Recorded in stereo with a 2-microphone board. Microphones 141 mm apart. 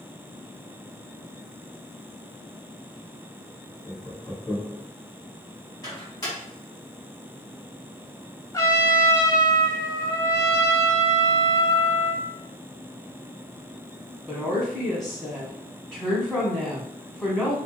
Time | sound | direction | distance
3.9 | laughter | 20° left (ahead or behind) | 1.8 m
5.8 | a microwave | 25° left (ahead or behind) | 1.4 m
8.5 | a trumpet | 25° left (ahead or behind) | 0.5 m
14.3 | a woman speaking | centre (ahead or behind) | 1.3 m